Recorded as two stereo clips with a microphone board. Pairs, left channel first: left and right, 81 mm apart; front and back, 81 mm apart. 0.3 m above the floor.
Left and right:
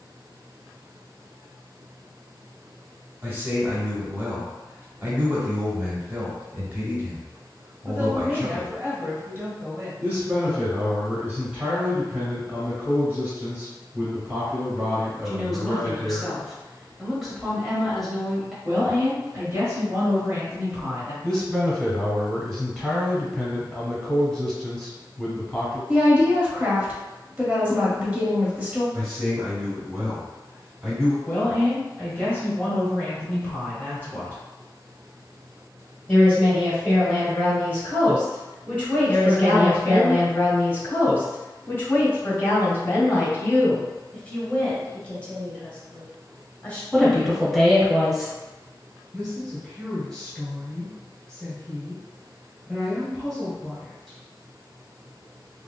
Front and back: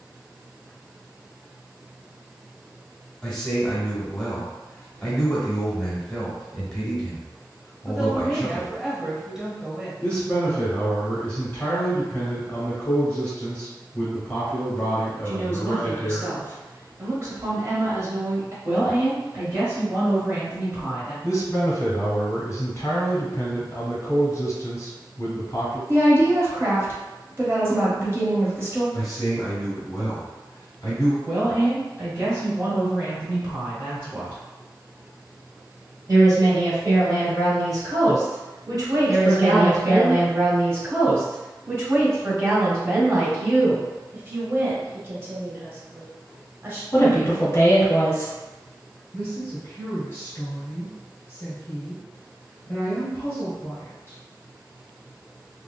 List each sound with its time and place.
3.2 s a man speaking: 70° right, 0.9 m
7.9 s a woman speaking: 105° right, 1.3 m
10.0 s a man speaking: 50° right, 1.0 m
15.2 s a woman speaking: straight behind, 1.2 m
18.6 s a woman speaking: 130° right, 1.5 m
21.2 s a man speaking: 5° right, 1.1 m
25.9 s a woman speaking: 150° right, 1.2 m
28.9 s a man speaking: 45° right, 2.0 m
31.2 s a woman speaking: 145° left, 1.6 m
36.1 s a woman speaking: 160° left, 1.7 m
39.1 s a woman speaking: 140° left, 1.8 m
44.1 s a woman speaking: 150° left, 1.0 m
46.9 s a woman speaking: 5° right, 1.2 m
49.1 s a woman speaking: 5° left, 1.4 m